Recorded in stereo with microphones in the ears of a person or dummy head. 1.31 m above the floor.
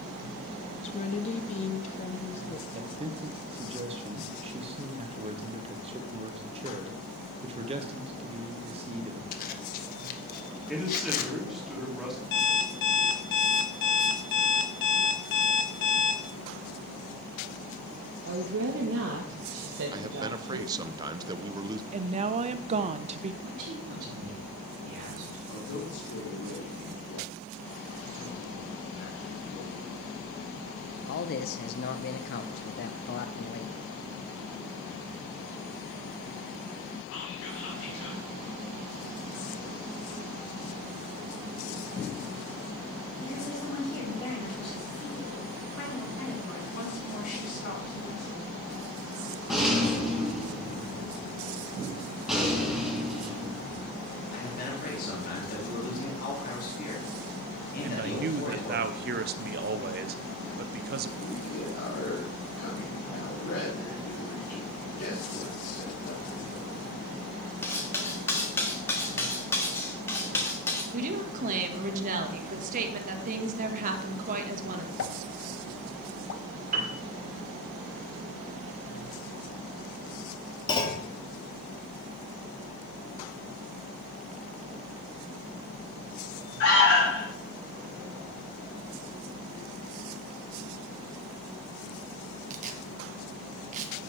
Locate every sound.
0.8 s a woman speaking: 35° left (ahead or behind), 0.7 m
2.7 s a man speaking: 25° right (ahead or behind), 1.2 m
9.3 s a zipper: 45° left (ahead or behind), 1.3 m
10.7 s a man speaking: centre (ahead or behind), 2.5 m
12.3 s an alarm clock: 60° left (ahead or behind), 0.9 m
18.2 s a woman speaking: 65° right (ahead or behind), 1.2 m
19.9 s a man speaking: 25° right (ahead or behind), 0.6 m
21.9 s a woman speaking: 30° right (ahead or behind), 0.6 m
23.4 s a man speaking: 55° right (ahead or behind), 2.5 m
25.5 s a man speaking: 70° left (ahead or behind), 2.5 m
31.1 s a man speaking: 50° left (ahead or behind), 0.7 m
37.1 s whispering: 75° left (ahead or behind), 3.5 m
43.2 s a woman speaking: 25° left (ahead or behind), 4.5 m
46.7 s a woman speaking: 50° left (ahead or behind), 4.5 m
49.5 s a rattle: 5° right (ahead or behind), 3 m
54.3 s a man speaking: 50° left (ahead or behind), 2.5 m
57.8 s a man speaking: 45° right (ahead or behind), 0.7 m
61.2 s a man speaking: 55° left (ahead or behind), 2.5 m
67.6 s cutlery clinking: 15° left (ahead or behind), 1.4 m
70.9 s a woman speaking: 45° right (ahead or behind), 1.5 m
75.0 s a pop: 70° left (ahead or behind), 0.9 m
76.7 s a piano: 45° right (ahead or behind), 1.9 m
80.7 s a clunk: 25° left (ahead or behind), 1.5 m
86.6 s an alarm: 80° left, 6.5 m
92.5 s tearing paper: 45° right (ahead or behind), 1.4 m